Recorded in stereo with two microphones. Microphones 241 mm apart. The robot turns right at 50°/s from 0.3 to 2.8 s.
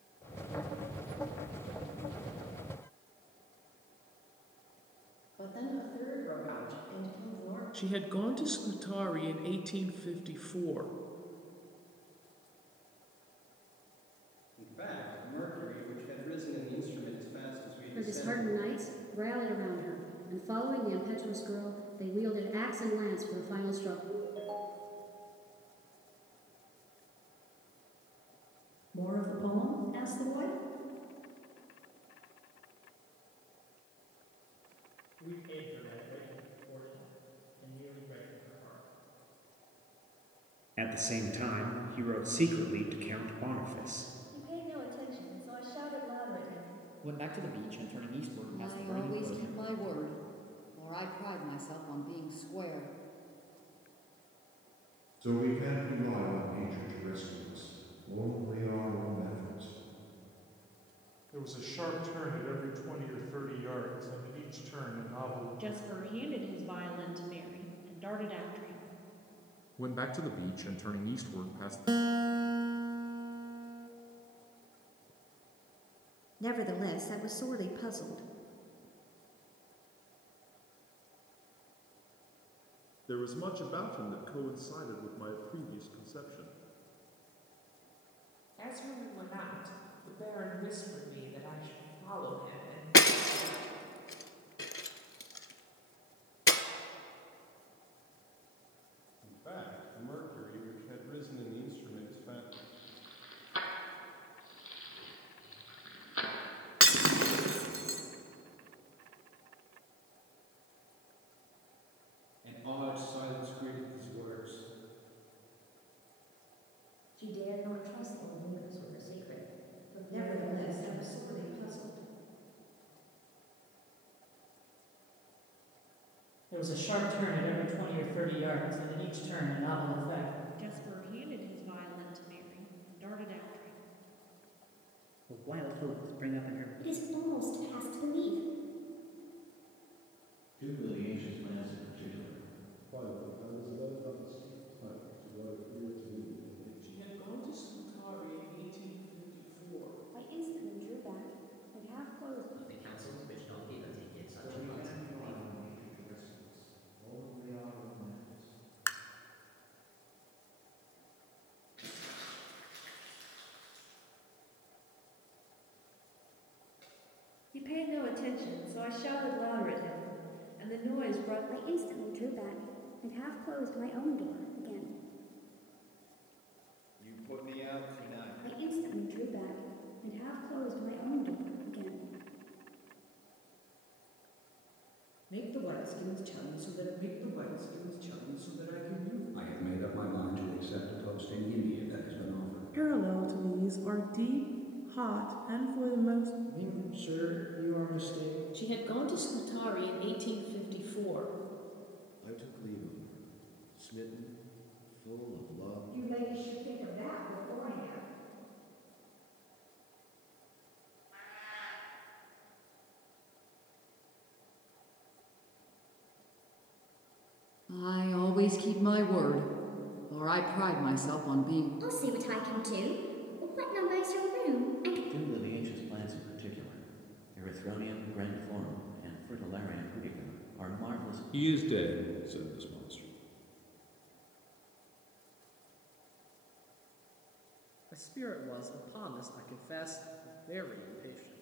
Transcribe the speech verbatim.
But then a third broke out and killed Nora. She had gone to Scutari in eighteen fifty-four. In fact, Mercury, which had risen in the instrument as fast as we had The disheartened knights rallied around her, and following the impetuous girl, they wielded axe and lance for the final struggle. More of the poem? Asked the boy. We paid her that great fortune and nearly breaking her heart. At the same time, he wrote secretly to Count Boniface. He paid no attention, so I shouted louder at him. Went back to the beach and turning eastward past the burning building. I always keep my word, for I pride myself on being square. So we can't rely on nature to rescue us. Only our own efforts. There was a sharp turn at every twenty or thirty yards, and at each turn a novel. Jesper handed his violin to Mary and darted after him. Went back to the beach and turning eastward past the... Nevertheless, I was sorely puzzled. There was much about him that coincided with my previous conception. As we went out, the Baron whispered me that I should follow him and... In fact, Mercury, which had risen in the instrument, is fat. An odd silence greeted these words. She dared not trust the news with a secret, but nevertheless I was sorely puzzled. There was a sharp turn at every twenty or thirty yards, and at each turn a novel effect. Jesper handed his violin to Mary and darted after him. A wild hope sprang up in her. It is almost past belief. Two really anxious plans in particular. Finally, I was led up the steep climb to what appeared to me. She had gone to Scutari in eighteen fifty-four. I instantly drew back and half closed. But the council which not be undertaken such a lot. Only our own efforts. He paid no attention, so I shouted louder at him, and the noise brought. I instantly drew back and half closed my own door again. You put me out tonight. I instantly drew back and half closed my own door again. Make the Whiteskins chum so that make the Whiteskins chum so that I can move. I have made up my mind to accept a post in India that has been offered. Parallel to these are deep, hot, and for the most. Mm, sir, you are mistaken. She had gone to Scutari in eighteen fifty-four. I took leave of her, smitten, full of love. You ladies should think of that beforehand. I always keep my word, or I pride myself on being. I'll see what I can do. What number is your room? I can... Two lineageous plants in particular, Erythronium grandiflorum and Fritillarium pudicum, are marvelous. He is dead, said this monster. My spirit was, upon this, I confess, very impatient.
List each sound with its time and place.
5.4 s a woman speaking: 40° left (ahead or behind), 5.5 m
7.7 s a woman speaking: centre (ahead or behind), 1.2 m
14.6 s a man speaking: 50° left (ahead or behind), 6 m
17.9 s a woman speaking: 15° right (ahead or behind), 1.5 m
24.1 s a ringtone: 20° right (ahead or behind), 2 m
28.9 s a woman speaking: 50° left (ahead or behind), 3.5 m
35.2 s a man speaking: 50° left (ahead or behind), 3.5 m
40.8 s a man speaking: 30° right (ahead or behind), 2 m
44.3 s a woman speaking: 20° right (ahead or behind), 3.5 m
47.0 s a man speaking: 25° right (ahead or behind), 1.9 m
48.5 s a woman speaking: 20° left (ahead or behind), 1.8 m
55.2 s a man speaking: 55° right (ahead or behind), 4.5 m
61.3 s a man speaking: centre (ahead or behind), 4.5 m
65.6 s a woman speaking: 5° right (ahead or behind), 3 m
69.8 s a man speaking: 15° left (ahead or behind), 1.1 m
71.9 s a guitar: 20° right (ahead or behind), 0.7 m
76.4 s a woman speaking: 15° left (ahead or behind), 1.1 m
83.1 s a man speaking: 20° left (ahead or behind), 1.1 m
88.6 s a woman speaking: 15° left (ahead or behind), 4.5 m
92.9 s breaking glass: 60° left (ahead or behind), 0.7 m
99.2 s a man speaking: 15° left (ahead or behind), 4.5 m
102.5 s keys jangling: 65° left (ahead or behind), 2 m
106.8 s breaking glass: 60° right (ahead or behind), 1.3 m
112.4 s a man speaking: 60° right (ahead or behind), 3 m
117.2 s a woman speaking: 75° left (ahead or behind), 5.5 m
120.1 s a woman speaking: 50° right (ahead or behind), 4 m
126.5 s a man speaking: 30° left (ahead or behind), 5 m
130.6 s a woman speaking: 35° right (ahead or behind), 3 m
135.3 s a man speaking: 35° right (ahead or behind), 2 m
136.8 s a woman speaking: 45° left (ahead or behind), 3.5 m
140.6 s a man speaking: 80° left, 6.5 m
142.9 s a man speaking: 35° right (ahead or behind), 3.5 m
146.8 s a woman speaking: 40° left (ahead or behind), 5 m
150.1 s a woman speaking: 10° right (ahead or behind), 3 m
152.6 s a man speaking: 55° left (ahead or behind), 6.5 m
154.4 s a man speaking: 20° right (ahead or behind), 4.5 m
158.9 s tapping: 10° left (ahead or behind), 0.6 m
161.8 s crumpling: 45° right (ahead or behind), 6 m
167.5 s a woman speaking: 40° left (ahead or behind), 3 m
171.5 s a woman speaking: 10° left (ahead or behind), 2 m
177.0 s a man speaking: 40° left (ahead or behind), 3 m
178.4 s a woman speaking: 50° left (ahead or behind), 3 m
185.3 s a woman speaking: 55° left (ahead or behind), 2.5 m
187.0 s a woman speaking: 60° right (ahead or behind), 3.5 m
189.3 s a man speaking: 65° left (ahead or behind), 4.5 m
192.7 s a woman speaking: 10° right (ahead or behind), 1.4 m
196.5 s a man speaking: 65° right (ahead or behind), 3 m
198.5 s a woman speaking: 50° left (ahead or behind), 2.5 m
202.2 s a man speaking: 60° left (ahead or behind), 2 m
205.9 s a woman speaking: 65° right (ahead or behind), 3.5 m
211.1 s a cat meowing: 65° left (ahead or behind), 5 m
217.7 s a woman speaking: 20° left (ahead or behind), 1.2 m
221.8 s a woman speaking: 45° right (ahead or behind), 2.5 m
225.1 s a man speaking: 15° right (ahead or behind), 2.5 m
231.3 s a man speaking: 25° left (ahead or behind), 1.5 m
237.9 s a man speaking: 10° left (ahead or behind), 1.4 m